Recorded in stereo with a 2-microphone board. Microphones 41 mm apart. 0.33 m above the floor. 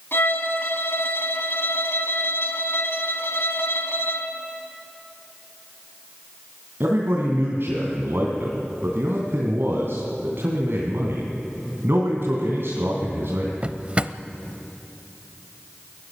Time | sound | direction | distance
0.1 | a violin | 60° left (ahead or behind) | 2 m
6.8 | a man speaking | 65° right (ahead or behind) | 3 m
13.6 | a drawer | 35° right (ahead or behind) | 0.6 m